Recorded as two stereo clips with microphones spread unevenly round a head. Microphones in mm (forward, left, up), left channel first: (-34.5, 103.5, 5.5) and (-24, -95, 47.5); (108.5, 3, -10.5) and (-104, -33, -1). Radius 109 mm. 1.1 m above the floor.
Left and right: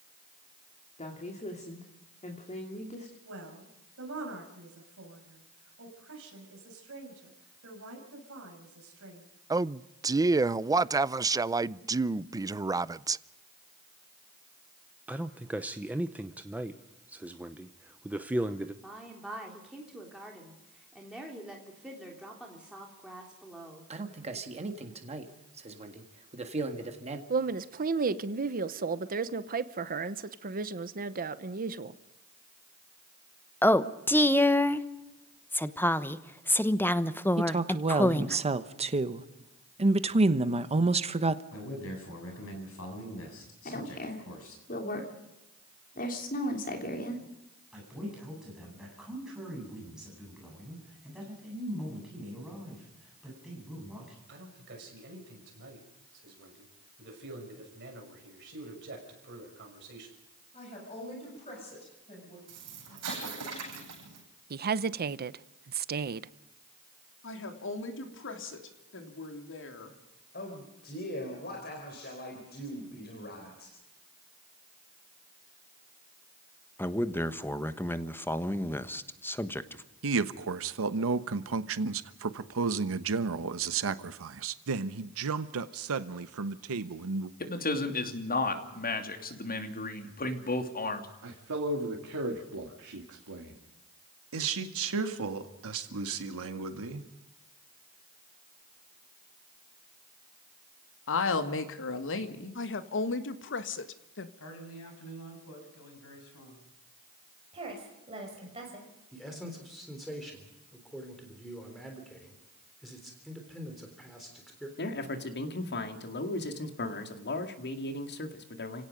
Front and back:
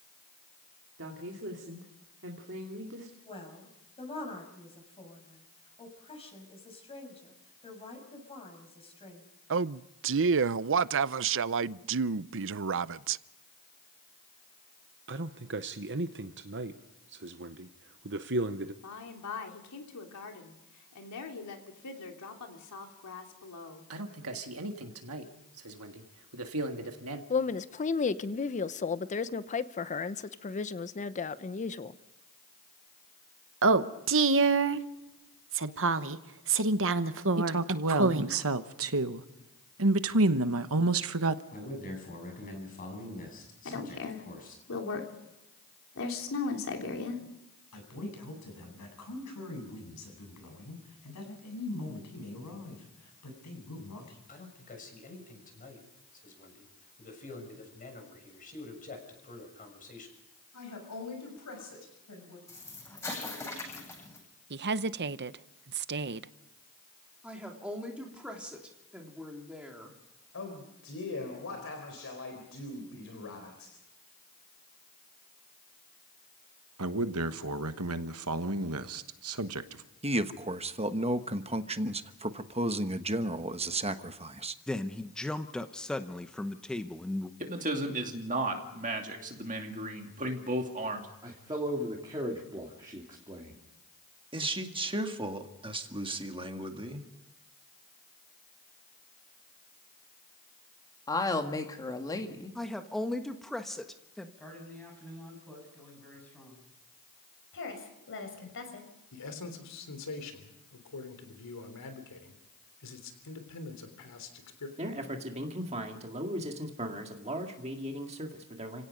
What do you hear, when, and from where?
1.0 s a woman speaking: 150° left, 2.5 m
3.2 s a woman speaking: 55° right, 6 m
9.5 s a man speaking: 165° right, 0.5 m
15.1 s a man speaking: straight behind, 0.9 m
18.8 s a woman speaking: straight ahead, 3.5 m
23.9 s a man speaking: 145° right, 1.8 m
27.3 s a woman speaking: 35° right, 0.9 m
33.6 s a woman speaking: 165° left, 1.0 m
37.4 s a woman speaking: 150° right, 1.1 m
41.5 s a man speaking: 65° left, 7 m
43.6 s a woman speaking: 45° left, 3.5 m
47.7 s a man speaking: straight ahead, 9 m
54.3 s a man speaking: 45° right, 6.5 m
60.5 s a woman speaking: 30° left, 7.5 m
62.5 s an explosion: 70° right, 9.5 m
64.5 s a woman speaking: 130° right, 0.8 m
67.2 s a woman speaking: 105° left, 3 m
70.3 s a man speaking: 45° left, 4 m
76.8 s a man speaking: 170° left, 1.2 m
80.0 s a man speaking: 105° right, 1.2 m
84.7 s a man speaking: 75° right, 0.8 m
87.4 s a man speaking: 130° left, 3 m
91.2 s a man speaking: 100° right, 3 m
94.3 s a man speaking: 100° right, 2.0 m
101.1 s a woman speaking: 85° left, 1.9 m
102.5 s a woman speaking: 100° left, 1.4 m
104.4 s a man speaking: 95° left, 7 m
107.5 s a woman speaking: 20° right, 6 m
109.1 s a man speaking: 5° left, 3.5 m
114.8 s a man speaking: 125° left, 2 m